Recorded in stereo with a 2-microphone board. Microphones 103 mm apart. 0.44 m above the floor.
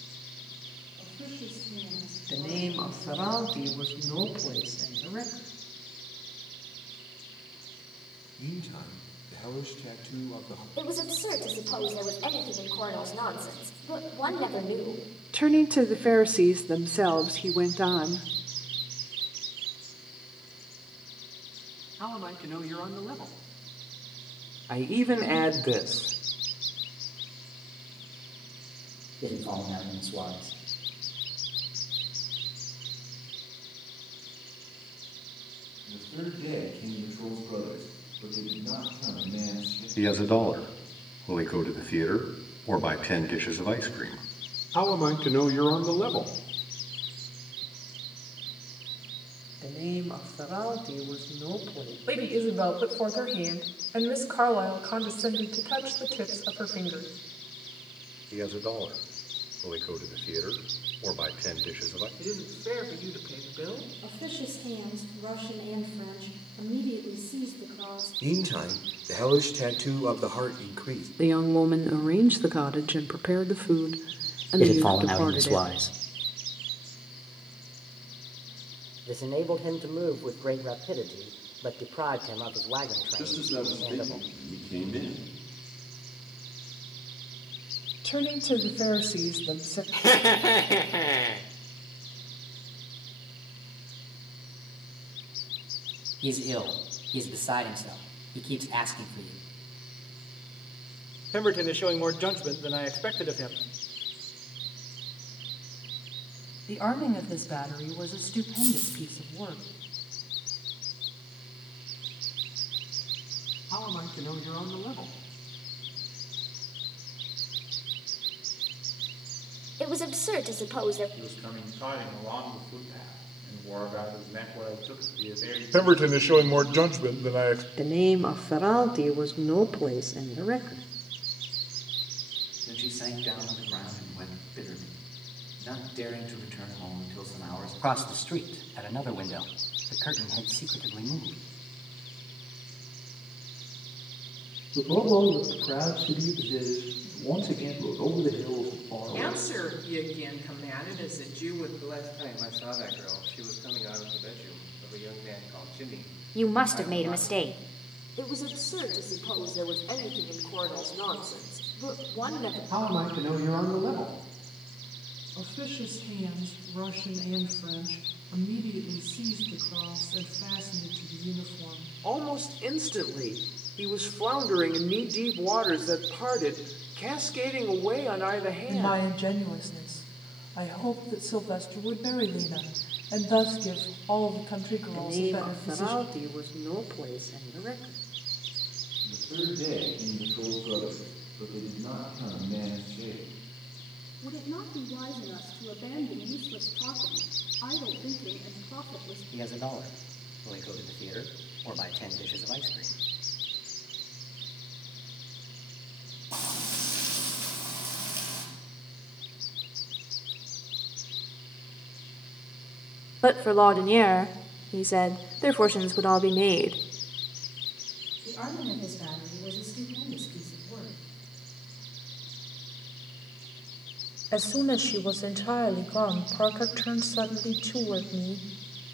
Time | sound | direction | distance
1.0 | a woman speaking | 75° right (ahead or behind) | 7 m
2.3 | a woman speaking | 5° right (ahead or behind) | 4 m
8.4 | a man speaking | 70° left (ahead or behind) | 2.5 m
10.8 | a woman speaking | 55° left (ahead or behind) | 4 m
15.3 | a woman speaking | 15° right (ahead or behind) | 0.8 m
22.0 | a man speaking | centre (ahead or behind) | 3 m
24.7 | a man speaking | 25° right (ahead or behind) | 1.2 m
29.2 | a man speaking | 50° right (ahead or behind) | 7 m
35.9 | a man speaking | 80° right | 10 m
40.0 | a man speaking | 20° left (ahead or behind) | 2.5 m
44.7 | a man speaking | 25° left (ahead or behind) | 1.2 m
49.6 | a woman speaking | 25° right (ahead or behind) | 3 m
52.1 | a woman speaking | 25° right (ahead or behind) | 3 m
58.3 | a man speaking | 15° right (ahead or behind) | 1.7 m
62.2 | a woman speaking | 30° right (ahead or behind) | 3.5 m
64.0 | a woman speaking | 70° right (ahead or behind) | 7 m
68.2 | a man speaking | 35° right (ahead or behind) | 1.4 m
71.2 | a woman speaking | 20° right (ahead or behind) | 0.8 m
74.6 | a man speaking | 10° left (ahead or behind) | 0.8 m
79.1 | a man speaking | 40° right (ahead or behind) | 1.2 m
83.2 | a man speaking | centre (ahead or behind) | 5.5 m
88.0 | a woman speaking | 65° left (ahead or behind) | 1.6 m
89.9 | laughter | 35° left (ahead or behind) | 0.9 m
96.2 | a man speaking | 55° right (ahead or behind) | 2.5 m
101.3 | a man speaking | 20° left (ahead or behind) | 1.2 m
106.7 | a woman speaking | 20° left (ahead or behind) | 1.9 m
108.5 | a dropped coin | centre (ahead or behind) | 3.5 m
113.7 | a man speaking | 75° left (ahead or behind) | 3 m
119.8 | a woman speaking | 5° right (ahead or behind) | 1.2 m
121.2 | a man speaking | 30° right (ahead or behind) | 7 m
125.7 | a man speaking | 30° right (ahead or behind) | 1.2 m
127.8 | a woman speaking | 10° right (ahead or behind) | 0.8 m
132.7 | a man speaking | 5° left (ahead or behind) | 8.5 m
137.8 | a man speaking | 15° left (ahead or behind) | 2 m
144.8 | a man speaking | 25° left (ahead or behind) | 3.5 m
149.1 | a woman speaking | 15° left (ahead or behind) | 7.5 m
151.8 | a man speaking | 5° right (ahead or behind) | 6 m
156.3 | a woman speaking | 10° left (ahead or behind) | 0.9 m
158.2 | a woman speaking | 50° left (ahead or behind) | 4 m
162.7 | a man speaking | 50° right (ahead or behind) | 3.5 m
165.3 | a woman speaking | 55° right (ahead or behind) | 4 m
172.0 | a woman speaking | 10° right (ahead or behind) | 1.4 m
178.7 | a woman speaking | 50° left (ahead or behind) | 3 m
184.9 | a woman speaking | 20° right (ahead or behind) | 1.4 m
189.0 | a man speaking | 70° right (ahead or behind) | 5.5 m
194.2 | a woman speaking | 45° left (ahead or behind) | 4.5 m
199.3 | a man speaking | 35° left (ahead or behind) | 2.5 m
206.3 | frying | 25° right (ahead or behind) | 7 m
213.2 | a woman speaking | 20° left (ahead or behind) | 0.7 m
218.2 | a woman speaking | centre (ahead or behind) | 8 m
224.3 | a woman speaking | 35° left (ahead or behind) | 1.5 m